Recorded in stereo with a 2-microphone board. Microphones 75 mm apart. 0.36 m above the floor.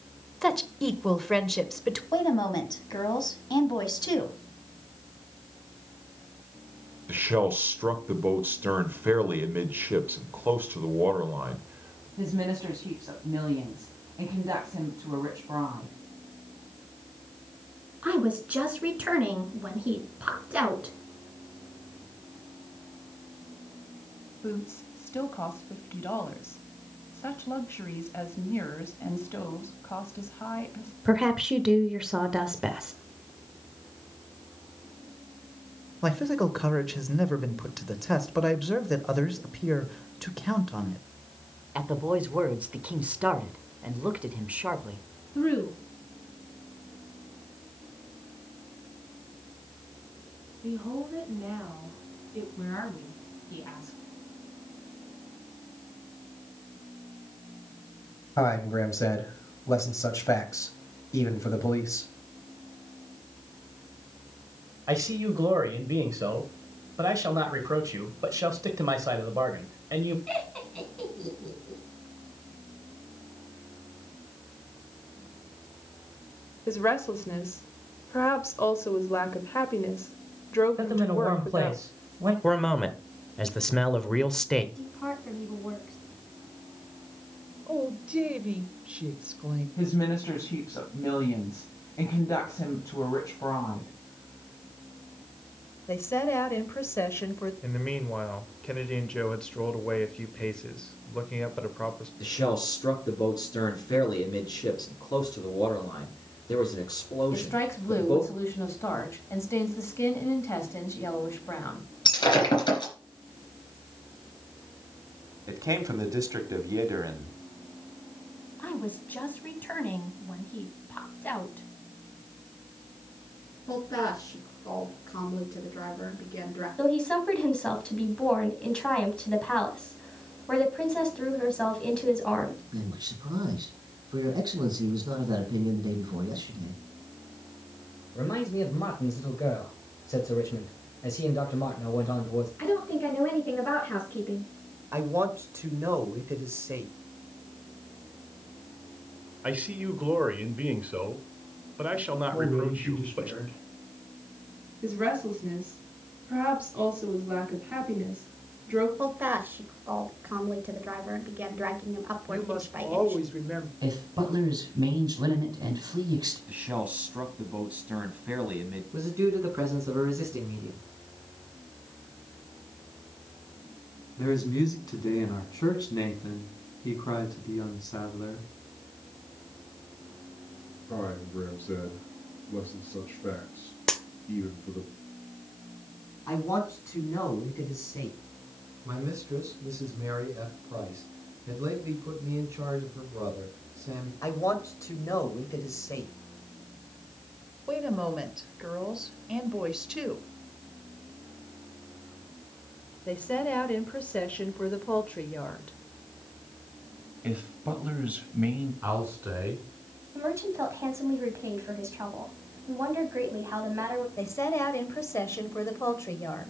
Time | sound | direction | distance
0.4 | a woman speaking | 5° left (ahead or behind) | 1.2 m
2.1 | a woman speaking | 65° left (ahead or behind) | 2 m
7.1 | a man speaking | 25° right (ahead or behind) | 1.2 m
12.2 | a woman speaking | 45° right (ahead or behind) | 2 m
18.0 | a woman speaking | 20° right (ahead or behind) | 3.5 m
24.4 | a woman speaking | 35° left (ahead or behind) | 1.9 m
31.1 | a woman speaking | 10° right (ahead or behind) | 0.9 m
36.0 | a man speaking | centre (ahead or behind) | 1.2 m
41.8 | a man speaking | 15° right (ahead or behind) | 0.8 m
45.4 | a woman speaking | 40° left (ahead or behind) | 2 m
50.6 | a woman speaking | 20° right (ahead or behind) | 4.5 m
52.6 | a woman speaking | 40° left (ahead or behind) | 5 m
58.4 | a man speaking | 45° left (ahead or behind) | 2.0 m
64.9 | a man speaking | 45° right (ahead or behind) | 1.5 m
70.3 | laughter | 10° left (ahead or behind) | 4 m
76.7 | a woman speaking | 35° left (ahead or behind) | 1.2 m
80.8 | a man speaking | 45° right (ahead or behind) | 1.8 m
82.4 | a man speaking | 5° left (ahead or behind) | 1.0 m
84.8 | a woman speaking | 5° left (ahead or behind) | 2.5 m
87.7 | a woman speaking | 15° right (ahead or behind) | 1.0 m
89.8 | a woman speaking | 45° left (ahead or behind) | 2 m
95.9 | a woman speaking | 35° left (ahead or behind) | 1.1 m
97.6 | a man speaking | 10° left (ahead or behind) | 0.9 m
102.2 | a man speaking | 60° left (ahead or behind) | 4.5 m
107.3 | a woman speaking | 40° left (ahead or behind) | 2.5 m
112.0 | breaking glass | 75° left (ahead or behind) | 4 m
115.5 | a man speaking | 50° right (ahead or behind) | 1.8 m
118.6 | a woman speaking | 25° left (ahead or behind) | 2 m
123.7 | a woman speaking | 55° left (ahead or behind) | 5 m
126.8 | a woman speaking | 10° left (ahead or behind) | 3 m
132.7 | a man speaking | 65° right (ahead or behind) | 3 m
138.2 | a man speaking | 45° left (ahead or behind) | 1.7 m
142.6 | a woman speaking | 30° left (ahead or behind) | 4.5 m
144.9 | a man speaking | 35° right (ahead or behind) | 1.6 m
149.4 | a man speaking | 20° right (ahead or behind) | 0.9 m
152.3 | a man speaking | 15° left (ahead or behind) | 2.5 m
154.8 | a woman speaking | 20° right (ahead or behind) | 5.5 m
159.0 | a woman speaking | 25° right (ahead or behind) | 1.4 m
162.3 | a woman speaking | 5° right (ahead or behind) | 1.3 m
163.8 | a man speaking | 60° right (ahead or behind) | 3 m
166.5 | a man speaking | 20° right (ahead or behind) | 2.5 m
168.9 | a man speaking | 35° right (ahead or behind) | 3.5 m
174.2 | a man speaking | 55° left (ahead or behind) | 3.5 m
180.9 | a man speaking | 25° left (ahead or behind) | 4.5 m
183.9 | a dropped coin | 5° left (ahead or behind) | 0.7 m
186.3 | a man speaking | 40° left (ahead or behind) | 3.5 m
188.8 | a man speaking | 40° right (ahead or behind) | 4 m
194.2 | a man speaking | 45° left (ahead or behind) | 1.9 m
197.7 | a woman speaking | 10° right (ahead or behind) | 1.2 m
203.1 | a woman speaking | 20° left (ahead or behind) | 1.0 m
207.2 | a man speaking | 20° right (ahead or behind) | 2 m
208.8 | a man speaking | 30° right (ahead or behind) | 4.5 m
210.2 | a woman speaking | 35° right (ahead or behind) | 2.5 m
214.2 | a woman speaking | 40° left (ahead or behind) | 1.6 m